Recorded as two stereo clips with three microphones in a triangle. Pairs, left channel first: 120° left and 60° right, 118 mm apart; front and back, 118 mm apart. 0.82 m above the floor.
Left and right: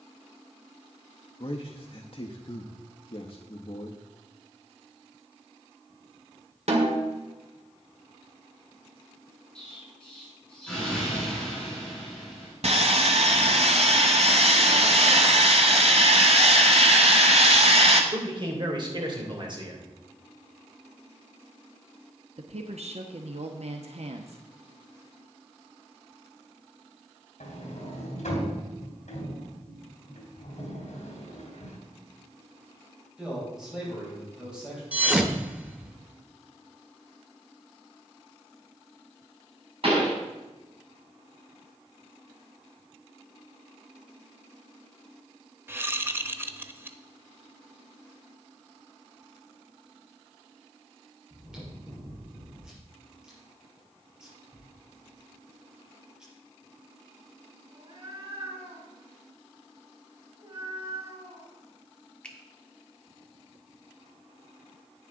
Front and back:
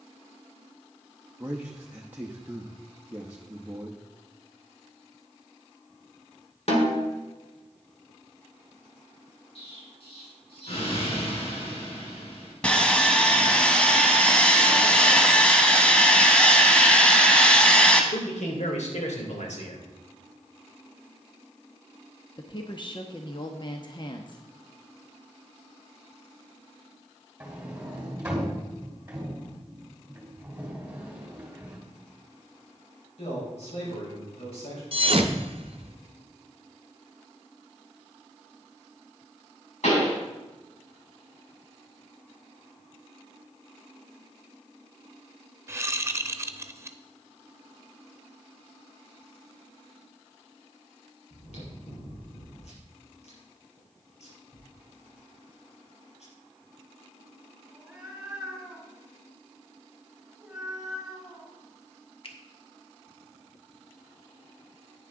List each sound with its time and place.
1.4 s a man speaking: 105° left, 0.9 m
6.7 s a snare drum: 30° right, 2.0 m
9.6 s an explosion: 35° left, 4.5 m
12.6 s sawing: 80° right, 1.4 m
18.1 s a man speaking: 10° right, 3 m
22.4 s a woman speaking: 45° right, 0.9 m
27.4 s a sliding door: 105° left, 3 m
33.2 s a man speaking: 25° left, 5.5 m
34.9 s a thud: 140° right, 0.9 m
39.8 s a pop: 20° right, 4.5 m
45.7 s a whoosh: 120° right, 0.6 m
51.3 s chewing: 25° left, 5 m
57.7 s a cat meowing: 95° right, 3.5 m
62.2 s a finger snap: 40° left, 1.6 m